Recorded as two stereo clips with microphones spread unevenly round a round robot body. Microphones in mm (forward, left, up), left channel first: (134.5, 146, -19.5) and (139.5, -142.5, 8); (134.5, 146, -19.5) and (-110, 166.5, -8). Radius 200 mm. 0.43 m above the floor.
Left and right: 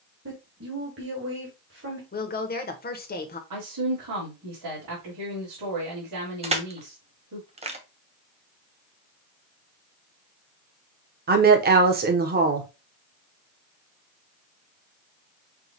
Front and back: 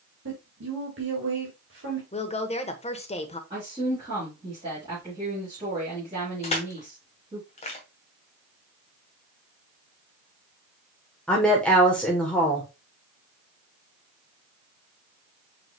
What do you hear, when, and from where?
0.2 s a woman speaking: 145° right, 1.5 m
2.1 s a woman speaking: 50° left, 1.1 m
3.5 s a woman speaking: 105° right, 2 m
6.4 s crushing: 30° right, 0.8 m
11.3 s a woman speaking: 80° right, 0.8 m